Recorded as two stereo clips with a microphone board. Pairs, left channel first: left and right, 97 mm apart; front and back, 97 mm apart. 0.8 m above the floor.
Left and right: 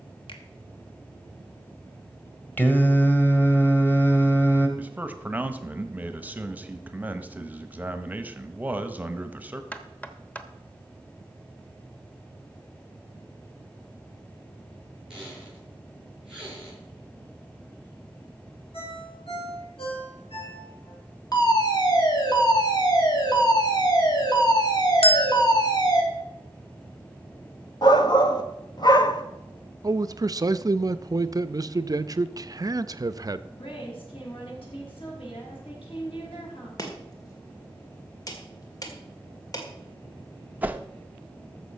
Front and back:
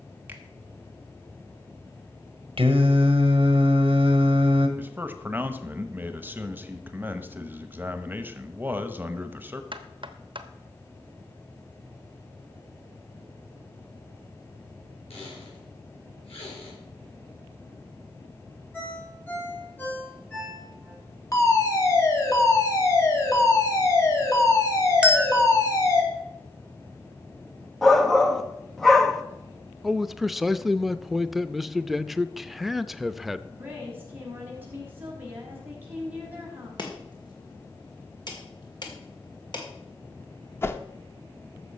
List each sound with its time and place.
0.3 s a finger snap: 110° left, 1.5 m
2.6 s singing: 160° left, 1.3 m
4.8 s a man speaking: 140° right, 0.9 m
9.7 s knocking: 165° left, 0.9 m
15.1 s a squeak: 10° right, 7 m
18.7 s a ringtone: 70° left, 6 m
21.3 s a fire alarm: 50° left, 2.5 m
25.0 s a bell: 100° left, 0.7 m
27.8 s a shout: 85° left, 1.2 m
29.8 s a man speaking: 95° right, 0.5 m
33.5 s a woman speaking: 110° left, 5 m
36.8 s chopping: 40° left, 2 m
40.6 s a whoosh: 35° right, 0.7 m